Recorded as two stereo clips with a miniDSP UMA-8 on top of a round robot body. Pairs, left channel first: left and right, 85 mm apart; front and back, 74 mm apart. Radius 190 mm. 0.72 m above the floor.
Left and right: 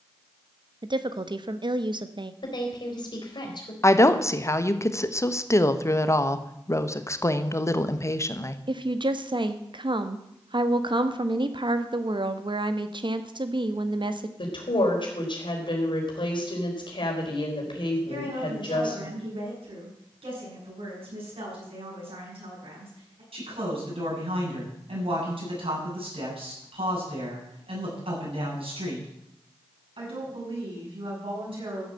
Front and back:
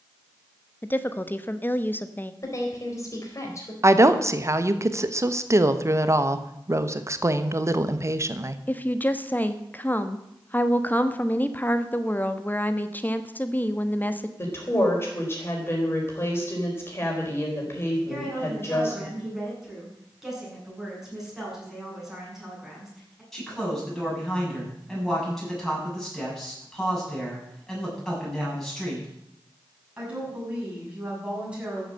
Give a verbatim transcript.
The difficulty from ill use of things. But they appear to speak French with. I don't see how you could sit so still through it all, Rose exclaimed a little impatiently. If you just say, "Come," I will come from any part of the world where I may chance to be when the message. The torch, which had been replaced in its cavity in the pavement, had the just. Telegram, he read it through, guessing at the words, misspelt as they always are in telegrams. She closed the door behind her, and walking to the top of the steps, paused there and looked up and down the street. I don't believe you have voluntarily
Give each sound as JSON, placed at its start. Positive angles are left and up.
{"t": 0.8, "sound": "a woman speaking", "azimuth_deg": -65, "distance_m": 1.1}
{"t": 2.4, "sound": "a woman speaking", "azimuth_deg": 50, "distance_m": 4.0}
{"t": 3.8, "sound": "a woman speaking", "azimuth_deg": 140, "distance_m": 1.3}
{"t": 8.7, "sound": "a woman speaking", "azimuth_deg": -65, "distance_m": 1.3}
{"t": 14.4, "sound": "a woman speaking", "azimuth_deg": 60, "distance_m": 4.5}
{"t": 18.1, "sound": "a woman speaking", "azimuth_deg": -95, "distance_m": 8.0}
{"t": 23.3, "sound": "a man speaking", "azimuth_deg": -85, "distance_m": 8.5}
{"t": 30.0, "sound": "a woman speaking", "azimuth_deg": -105, "distance_m": 7.5}